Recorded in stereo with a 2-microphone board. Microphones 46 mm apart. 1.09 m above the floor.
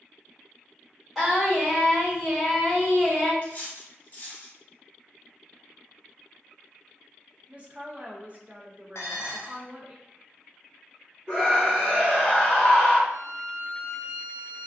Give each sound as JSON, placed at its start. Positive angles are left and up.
{"t": 1.1, "sound": "singing", "side_deg": -5, "distance_m": 1.4}
{"t": 3.4, "sound": "cutlery clinking", "side_deg": 35, "distance_m": 1.0}
{"t": 7.5, "sound": "a woman speaking", "side_deg": -35, "distance_m": 0.6}
{"t": 8.9, "sound": "dishes clattering", "side_deg": 70, "distance_m": 0.5}
{"t": 11.3, "sound": "a scream", "side_deg": 0, "distance_m": 1.6}
{"t": 13.1, "sound": "a violin", "side_deg": -60, "distance_m": 1.3}